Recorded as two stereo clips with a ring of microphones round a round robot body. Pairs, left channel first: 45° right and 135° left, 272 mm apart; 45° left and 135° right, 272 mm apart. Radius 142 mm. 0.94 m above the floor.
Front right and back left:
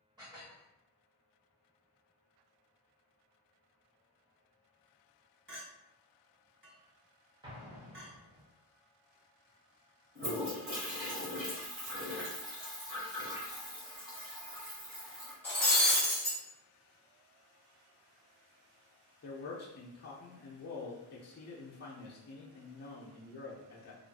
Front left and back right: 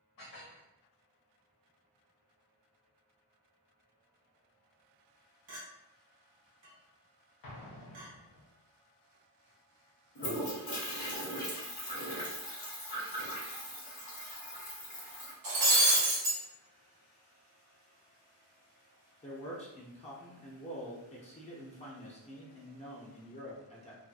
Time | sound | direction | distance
0.2 | dishes clattering | 60° left | 1.1 m
5.5 | a clink | 170° right | 1.3 m
7.4 | an explosion | 60° left | 0.8 m
10.2 | a toilet flushing | 65° left | 1.5 m
15.4 | breaking glass | 145° right | 1.1 m
19.2 | a man speaking | 10° right | 0.6 m